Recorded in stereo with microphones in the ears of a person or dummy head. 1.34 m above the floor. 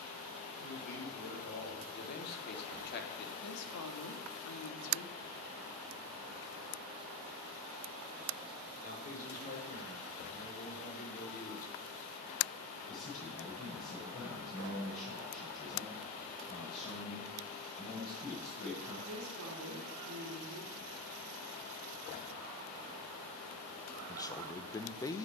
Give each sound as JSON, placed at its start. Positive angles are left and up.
{"t": 0.6, "sound": "a man speaking", "side_deg": 45, "distance_m": 6.0}
{"t": 1.9, "sound": "a man speaking", "side_deg": 50, "distance_m": 2.5}
{"t": 3.4, "sound": "a woman speaking", "side_deg": 85, "distance_m": 2.0}
{"t": 8.8, "sound": "a man speaking", "side_deg": 40, "distance_m": 4.0}
{"t": 12.9, "sound": "a man speaking", "side_deg": 50, "distance_m": 7.0}
{"t": 19.1, "sound": "a woman speaking", "side_deg": -65, "distance_m": 2.5}
{"t": 24.1, "sound": "a man speaking", "side_deg": 20, "distance_m": 0.9}